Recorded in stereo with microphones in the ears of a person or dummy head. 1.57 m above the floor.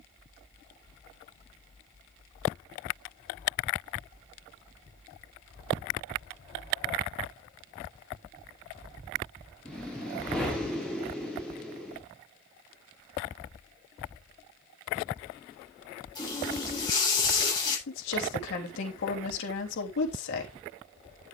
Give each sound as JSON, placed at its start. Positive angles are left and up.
{"t": 9.7, "sound": "a whoosh", "side_deg": 0, "distance_m": 5.5}
{"t": 16.1, "sound": "a running tap", "side_deg": 20, "distance_m": 7.0}
{"t": 17.9, "sound": "a woman speaking", "side_deg": 70, "distance_m": 3.5}